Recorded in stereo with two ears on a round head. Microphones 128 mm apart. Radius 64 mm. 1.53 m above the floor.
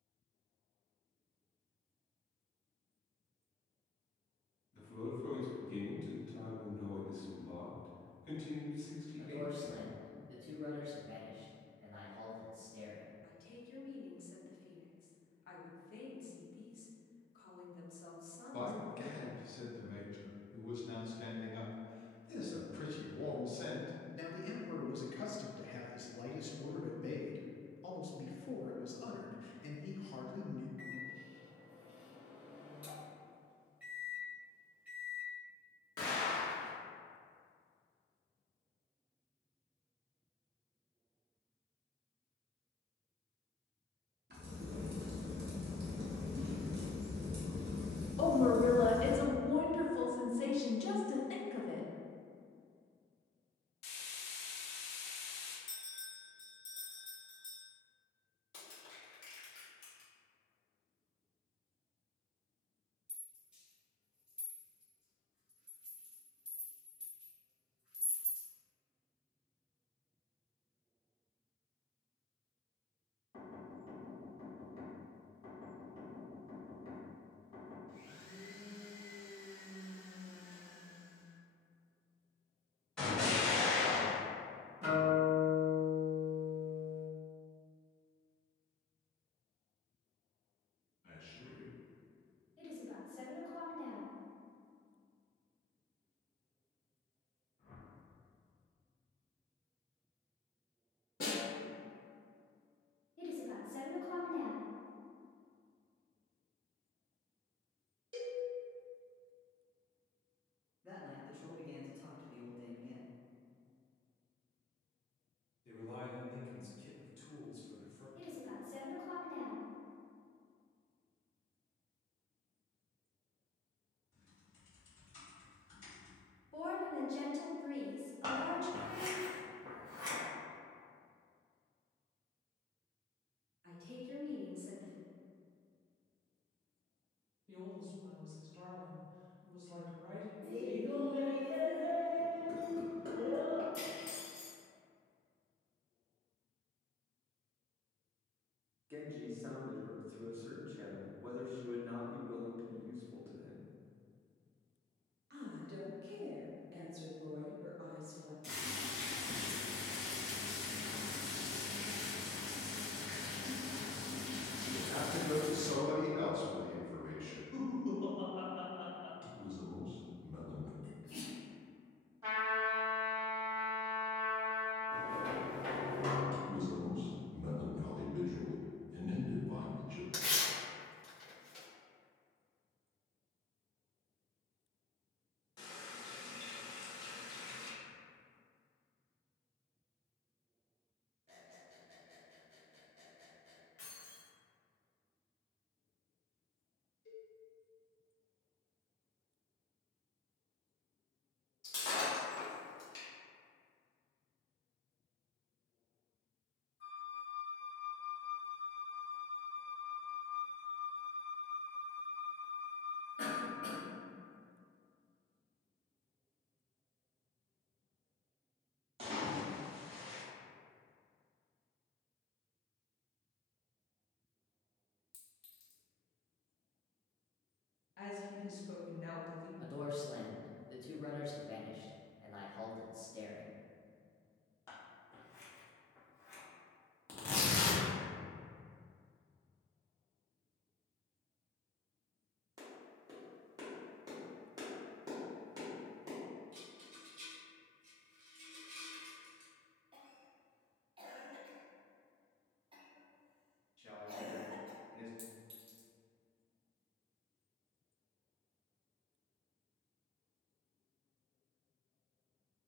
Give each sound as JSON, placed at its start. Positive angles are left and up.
{"t": 4.7, "sound": "a man speaking", "side_deg": 60, "distance_m": 1.6}
{"t": 9.2, "sound": "a man speaking", "side_deg": -50, "distance_m": 0.6}
{"t": 13.2, "sound": "a woman speaking", "side_deg": 70, "distance_m": 0.7}
{"t": 18.5, "sound": "a man speaking", "side_deg": 65, "distance_m": 0.7}
{"t": 24.1, "sound": "a man speaking", "side_deg": 45, "distance_m": 0.5}
{"t": 30.8, "sound": "a microwave", "side_deg": -10, "distance_m": 0.7}
{"t": 36.0, "sound": "an explosion", "side_deg": 65, "distance_m": 1.1}
{"t": 44.3, "sound": "a crack", "side_deg": -75, "distance_m": 0.6}
{"t": 48.2, "sound": "a woman speaking", "side_deg": 45, "distance_m": 0.6}
{"t": 53.8, "sound": "frying", "side_deg": 80, "distance_m": 0.6}
{"t": 55.7, "sound": "a bell", "side_deg": 30, "distance_m": 0.8}
{"t": 58.5, "sound": "crushing", "side_deg": 75, "distance_m": 1.0}
{"t": 63.1, "sound": "a rattle", "side_deg": -5, "distance_m": 1.1}
{"t": 73.3, "sound": "knocking", "side_deg": 40, "distance_m": 1.5}
{"t": 77.9, "sound": "a blender", "side_deg": 45, "distance_m": 1.5}
{"t": 83.0, "sound": "an explosion", "side_deg": 5, "distance_m": 0.9}
{"t": 84.8, "sound": "a guitar", "side_deg": -45, "distance_m": 1.1}
{"t": 91.0, "sound": "a man speaking", "side_deg": 60, "distance_m": 1.6}
{"t": 92.6, "sound": "a woman speaking", "side_deg": 50, "distance_m": 1.4}
{"t": 97.6, "sound": "a whoosh", "side_deg": 45, "distance_m": 0.7}
{"t": 101.2, "sound": "a snare drum", "side_deg": 65, "distance_m": 1.2}
{"t": 103.2, "sound": "a woman speaking", "side_deg": 65, "distance_m": 0.6}
{"t": 108.1, "sound": "a cowbell", "side_deg": -35, "distance_m": 0.7}
{"t": 110.8, "sound": "a man speaking", "side_deg": -10, "distance_m": 0.5}
{"t": 115.7, "sound": "a man speaking", "side_deg": 45, "distance_m": 0.9}
{"t": 118.2, "sound": "a woman speaking", "side_deg": 50, "distance_m": 1.1}
{"t": 124.1, "sound": "typing on a keyboard", "side_deg": 40, "distance_m": 1.6}
{"t": 126.5, "sound": "a woman speaking", "side_deg": 50, "distance_m": 1.3}
{"t": 128.2, "sound": "scissors", "side_deg": -25, "distance_m": 0.6}
{"t": 133.6, "sound": "a woman speaking", "side_deg": -75, "distance_m": 0.9}
{"t": 137.5, "sound": "a woman speaking", "side_deg": -25, "distance_m": 1.1}
{"t": 140.4, "sound": "laughter", "side_deg": -55, "distance_m": 0.6}
{"t": 143.7, "sound": "cutlery clinking", "side_deg": 55, "distance_m": 1.6}
{"t": 148.9, "sound": "a man speaking", "side_deg": -15, "distance_m": 0.6}
{"t": 155.3, "sound": "a woman speaking", "side_deg": -80, "distance_m": 0.8}
{"t": 158.4, "sound": "boiling", "side_deg": 0, "distance_m": 1.1}
{"t": 164.7, "sound": "a man speaking", "side_deg": -65, "distance_m": 0.8}
{"t": 167.5, "sound": "laughter", "side_deg": 55, "distance_m": 1.4}
{"t": 169.2, "sound": "a man speaking", "side_deg": -10, "distance_m": 0.8}
{"t": 170.8, "sound": "a sneeze", "side_deg": 65, "distance_m": 1.6}
{"t": 172.2, "sound": "a trumpet", "side_deg": -20, "distance_m": 1.5}
{"t": 174.9, "sound": "footsteps", "side_deg": -20, "distance_m": 1.6}
{"t": 176.3, "sound": "a man speaking", "side_deg": -60, "distance_m": 1.0}
{"t": 180.1, "sound": "tearing paper", "side_deg": 5, "distance_m": 0.9}
{"t": 185.6, "sound": "a running tap", "side_deg": 30, "distance_m": 0.6}
{"t": 191.3, "sound": "a squeak", "side_deg": -45, "distance_m": 0.7}
{"t": 193.8, "sound": "keys jangling", "side_deg": 20, "distance_m": 0.7}
{"t": 197.1, "sound": "a cowbell", "side_deg": 85, "distance_m": 0.8}
{"t": 201.6, "sound": "breaking glass", "side_deg": 25, "distance_m": 0.9}
{"t": 206.8, "sound": "a flute", "side_deg": 75, "distance_m": 0.8}
{"t": 213.2, "sound": "a cough", "side_deg": 70, "distance_m": 1.0}
{"t": 219.0, "sound": "a splash", "side_deg": -45, "distance_m": 0.7}
{"t": 225.1, "sound": "a clink", "side_deg": 40, "distance_m": 1.6}
{"t": 228.0, "sound": "a woman speaking", "side_deg": 80, "distance_m": 0.7}
{"t": 229.6, "sound": "a man speaking", "side_deg": 30, "distance_m": 0.6}
{"t": 234.7, "sound": "scissors", "side_deg": 20, "distance_m": 0.8}
{"t": 237.1, "sound": "tearing paper", "side_deg": 15, "distance_m": 0.6}
{"t": 242.6, "sound": "a clap", "side_deg": -25, "distance_m": 0.8}
{"t": 246.5, "sound": "a rattle", "side_deg": -55, "distance_m": 0.5}
{"t": 249.9, "sound": "a cough", "side_deg": -35, "distance_m": 0.6}
{"t": 253.8, "sound": "a man speaking", "side_deg": 40, "distance_m": 1.5}
{"t": 255.2, "sound": "a clink", "side_deg": -40, "distance_m": 0.6}